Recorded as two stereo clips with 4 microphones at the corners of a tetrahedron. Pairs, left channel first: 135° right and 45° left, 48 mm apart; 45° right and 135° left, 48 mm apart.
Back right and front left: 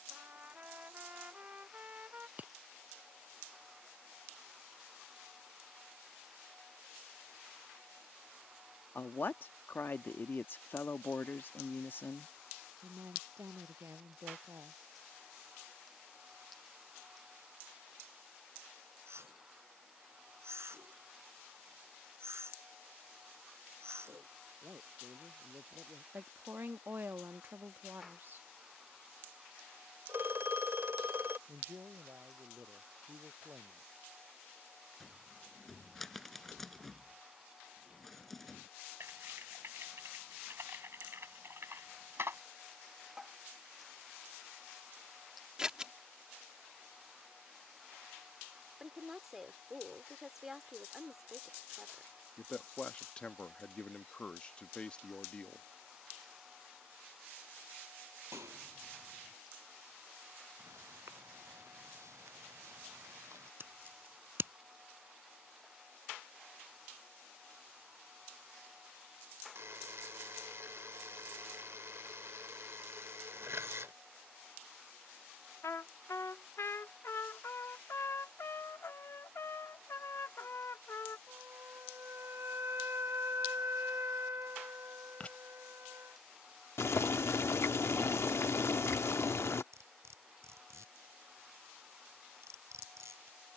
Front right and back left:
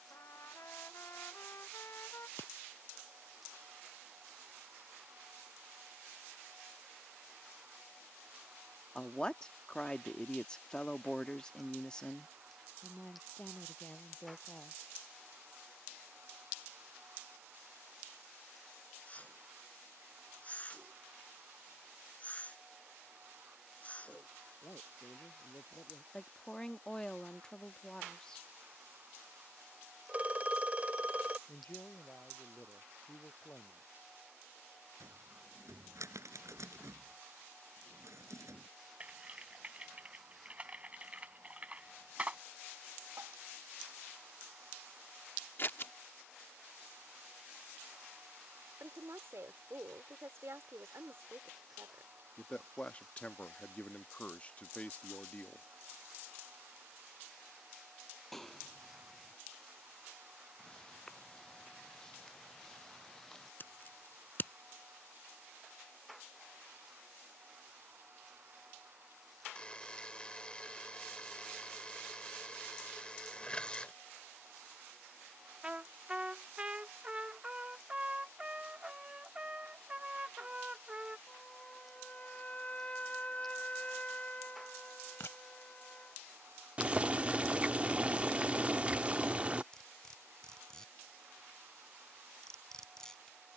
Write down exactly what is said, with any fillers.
"A what?" cried the idiot's fellow boarders in unison. The man stammered again and broke off. Right, stranger, and lift up your... Like pouring oil on troubled waters. When Jerry and I were little, we were playmates. But he could not say a fool, because Feosty was unmistakably clever. Yet that flash of temper had given him courage to face the ordeal.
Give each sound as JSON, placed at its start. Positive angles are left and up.
{"t": 0.1, "sound": "a trumpet", "azimuth_deg": -15}
{"t": 2.4, "sound": "breaking glass", "azimuth_deg": -15}
{"t": 8.9, "sound": "a woman speaking", "azimuth_deg": -110}
{"t": 12.8, "sound": "a woman speaking", "azimuth_deg": 20}
{"t": 19.1, "sound": "a whoosh", "azimuth_deg": 15}
{"t": 24.6, "sound": "a man speaking", "azimuth_deg": -5}
{"t": 26.1, "sound": "a woman speaking", "azimuth_deg": 25}
{"t": 30.1, "sound": "a phone ringing", "azimuth_deg": 80}
{"t": 31.5, "sound": "a man speaking", "azimuth_deg": 0}
{"t": 35.0, "sound": "a cupboard door", "azimuth_deg": 140}
{"t": 39.0, "sound": "typing on a keyboard", "azimuth_deg": 75}
{"t": 43.2, "sound": "tapping", "azimuth_deg": 120}
{"t": 45.6, "sound": "scissors", "azimuth_deg": -30}
{"t": 48.8, "sound": "a woman speaking", "azimuth_deg": 125}
{"t": 52.4, "sound": "a man speaking", "azimuth_deg": -85}
{"t": 58.3, "sound": "a clap", "azimuth_deg": 40}
{"t": 60.6, "sound": "footsteps", "azimuth_deg": 30}
{"t": 63.6, "sound": "scissors", "azimuth_deg": 5}
{"t": 69.5, "sound": "a buzzer", "azimuth_deg": 25}
{"t": 75.6, "sound": "a trumpet", "azimuth_deg": -160}
{"t": 81.3, "sound": "a flute", "azimuth_deg": 15}
{"t": 85.2, "sound": "writing", "azimuth_deg": -75}
{"t": 86.8, "sound": "boiling", "azimuth_deg": -160}
{"t": 89.7, "sound": "cutlery clinking", "azimuth_deg": 35}